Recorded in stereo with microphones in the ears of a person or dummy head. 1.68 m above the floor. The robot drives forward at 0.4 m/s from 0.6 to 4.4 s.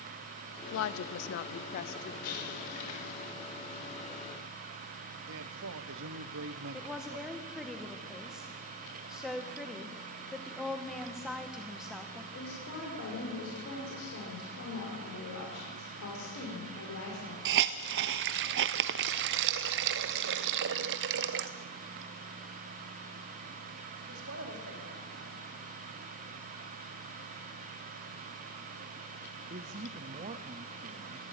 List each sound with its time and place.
0.7 s a woman speaking: 85° left, 0.7 m; by 2.1 s 50° left (ahead or behind), 0.9 m
2.2 s an explosion: 45° left (ahead or behind), 6.5 m; by 3.3 s 50° left (ahead or behind), 6.5 m
5.3 s a man speaking: 65° right (ahead or behind), 0.9 m
6.7 s a woman speaking: 5° left (ahead or behind), 1.7 m
12.3 s a woman speaking: 85° left, 5.5 m
17.4 s a hiss: 60° right (ahead or behind), 0.6 m
24.1 s a woman speaking: 70° right (ahead or behind), 4.5 m
29.5 s a woman speaking: 35° right (ahead or behind), 0.7 m